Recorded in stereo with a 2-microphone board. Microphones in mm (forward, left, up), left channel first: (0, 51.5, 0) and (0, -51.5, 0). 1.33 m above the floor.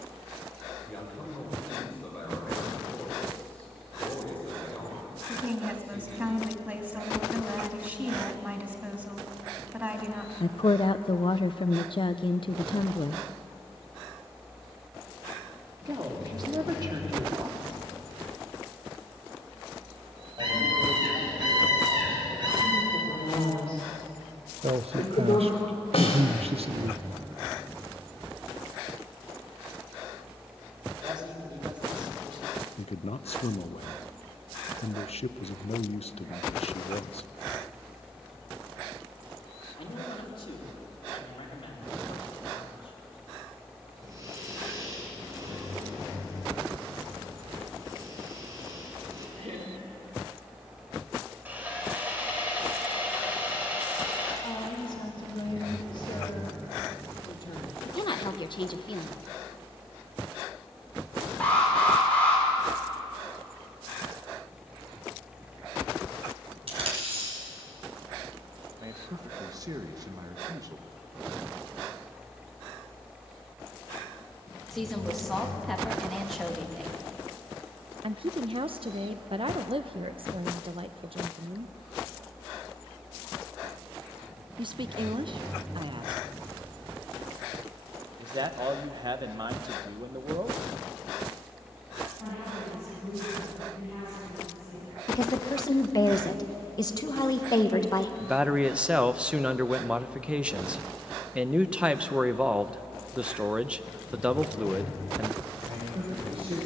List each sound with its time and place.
0.9 s a man speaking: 15° left (ahead or behind), 7 m
5.3 s a woman speaking: 20° right (ahead or behind), 3 m
10.4 s a woman speaking: 55° left (ahead or behind), 0.5 m
15.8 s a woman speaking: 40° right (ahead or behind), 3.5 m
20.4 s a scream: 50° right (ahead or behind), 8.5 m
22.9 s a woman speaking: 60° left (ahead or behind), 5 m
24.6 s a man speaking: 75° right (ahead or behind), 0.5 m
25.9 s a snare drum: 75° left (ahead or behind), 3 m
31.0 s a man speaking: 45° right (ahead or behind), 4 m
32.8 s a man speaking: 85° left, 0.7 m
39.8 s a man speaking: 55° left (ahead or behind), 4 m
44.0 s breathing: 30° right (ahead or behind), 5.5 m
49.4 s laughter: 85° right, 4 m
51.5 s sawing: 15° right (ahead or behind), 4 m
54.4 s a woman speaking: 50° left (ahead or behind), 2 m
57.9 s a woman speaking: 50° left (ahead or behind), 0.9 m
61.4 s an alarm: 15° left (ahead or behind), 5.5 m
66.7 s tape being pulled: 65° right (ahead or behind), 6 m
68.8 s a man speaking: 35° right (ahead or behind), 1.1 m
74.7 s a woman speaking: centre (ahead or behind), 2.5 m
78.0 s a woman speaking: 60° right (ahead or behind), 0.6 m
84.6 s a woman speaking: 50° right (ahead or behind), 0.6 m
88.2 s a man speaking: 45° right (ahead or behind), 1.1 m
92.2 s a woman speaking: 15° right (ahead or behind), 9 m
95.1 s a woman speaking: 40° left (ahead or behind), 1.3 m
98.2 s a man speaking: 10° right (ahead or behind), 0.6 m
105.7 s a man speaking: 65° right (ahead or behind), 5.5 m